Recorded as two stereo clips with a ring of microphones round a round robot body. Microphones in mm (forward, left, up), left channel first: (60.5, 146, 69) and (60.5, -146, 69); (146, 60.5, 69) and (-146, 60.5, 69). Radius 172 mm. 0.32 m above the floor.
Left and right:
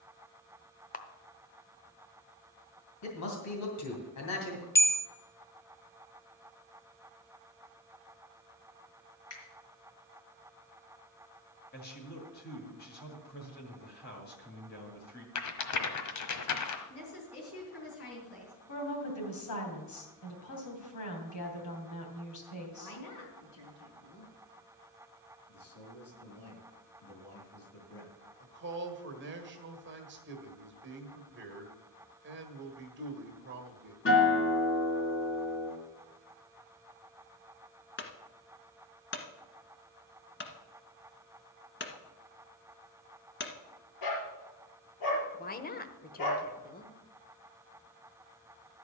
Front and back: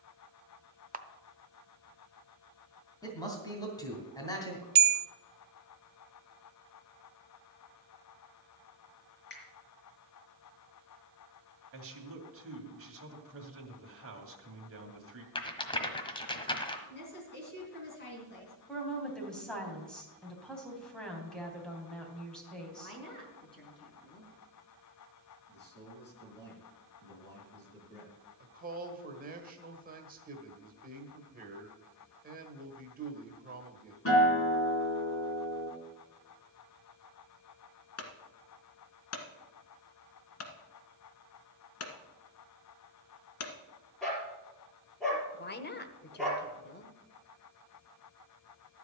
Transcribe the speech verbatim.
It must be looked to, and that imp- As she looked too, she saw the president of the house coming down the three. Nessus issued from his hiding place. For a moment there was silence, and a puzzled frown gathered on the mountaineer's face. Why not? Returned Captain. The soul is the light, the life is the breath. A call for national thanksgiving is being prepared and will be duly promulgated. Why not? Returned Captain.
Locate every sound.
0.9 s a camera shutter: 135° left, 0.9 m
3.0 s a man speaking: 75° left, 2.5 m
4.8 s a bell: 165° left, 0.9 m
9.3 s a finger snap: 55° left, 4.5 m
11.7 s a man speaking: 145° left, 2.5 m
15.3 s a rattle: 75° left, 1.5 m
16.9 s a woman speaking: 50° left, 4 m
18.7 s a woman speaking: 85° left, 3.5 m
22.7 s a woman speaking: 70° left, 5 m
25.5 s a man speaking: 55° left, 6.5 m
28.4 s a man speaking: 130° right, 1.6 m
34.0 s a guitar: 40° left, 3.5 m
38.0 s a clunk: 40° left, 1.6 m
44.0 s a dog barking: 90° left, 4 m
45.3 s a woman speaking: 40° left, 1.2 m